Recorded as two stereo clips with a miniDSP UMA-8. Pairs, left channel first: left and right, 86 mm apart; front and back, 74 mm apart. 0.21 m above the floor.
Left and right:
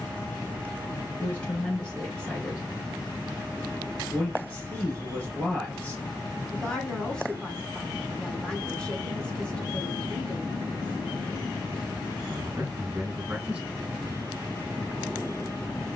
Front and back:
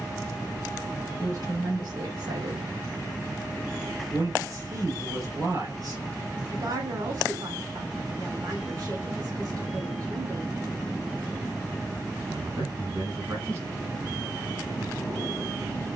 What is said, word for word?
He was tremendously excited. When Steve was wise. Gardner also got to talk to the young man and shake his fist at the table. Ready for breakfast?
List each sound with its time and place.
1.2 s a woman speaking: 160° left, 3.5 m
4.1 s a man speaking: 160° left, 3 m
6.5 s a woman speaking: 165° left, 2 m
12.3 s a man speaking: 160° right, 2.0 m